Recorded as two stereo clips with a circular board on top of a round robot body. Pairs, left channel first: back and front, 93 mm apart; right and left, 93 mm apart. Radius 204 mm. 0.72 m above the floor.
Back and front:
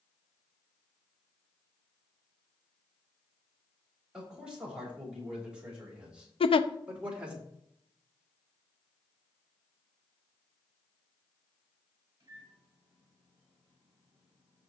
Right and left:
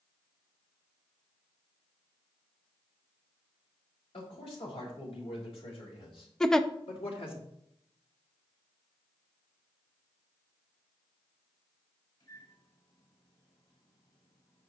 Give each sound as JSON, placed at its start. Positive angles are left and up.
{"t": 4.1, "sound": "a man speaking", "azimuth_deg": -80, "distance_m": 4.5}
{"t": 6.4, "sound": "a giggle", "azimuth_deg": -175, "distance_m": 0.6}
{"t": 12.2, "sound": "a microwave", "azimuth_deg": -55, "distance_m": 5.0}